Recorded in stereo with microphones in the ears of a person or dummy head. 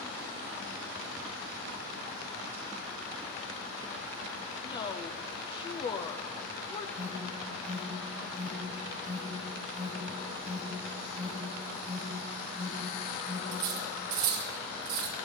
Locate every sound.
4.6 s a woman speaking: 25° left (ahead or behind), 0.8 m
7.0 s an alarm: 30° right (ahead or behind), 2.5 m
13.5 s cutlery clinking: 45° right (ahead or behind), 1.2 m